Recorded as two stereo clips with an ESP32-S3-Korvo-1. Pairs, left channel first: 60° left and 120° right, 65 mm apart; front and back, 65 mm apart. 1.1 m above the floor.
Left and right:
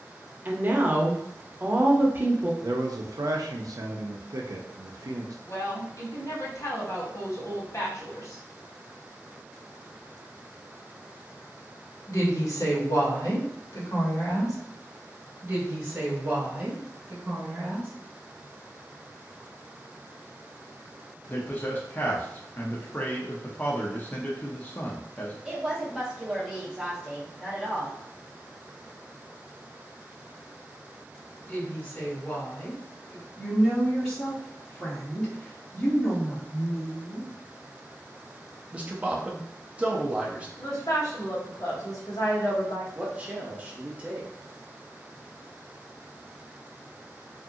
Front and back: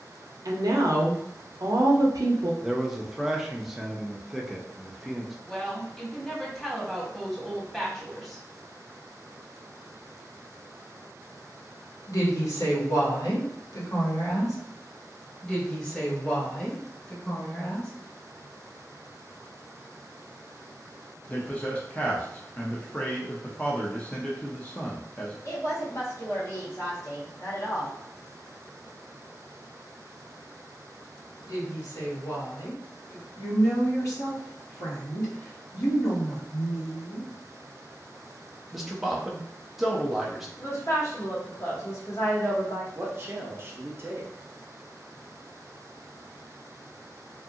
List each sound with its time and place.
0.5 s a woman speaking: straight behind, 0.6 m
2.6 s a man speaking: 95° right, 0.5 m
5.5 s a woman speaking: 85° left, 1.1 m
12.1 s a woman speaking: 30° left, 1.2 m
15.4 s a woman speaking: 70° right, 1.2 m
21.3 s a man speaking: 45° left, 0.6 m
25.4 s a woman speaking: 40° right, 1.1 m
31.4 s a woman speaking: 5° right, 1.9 m
33.4 s a woman speaking: 15° right, 1.6 m
38.7 s a man speaking: 100° right, 0.5 m
40.6 s a woman speaking: 40° left, 1.1 m
43.0 s a man speaking: 170° right, 0.7 m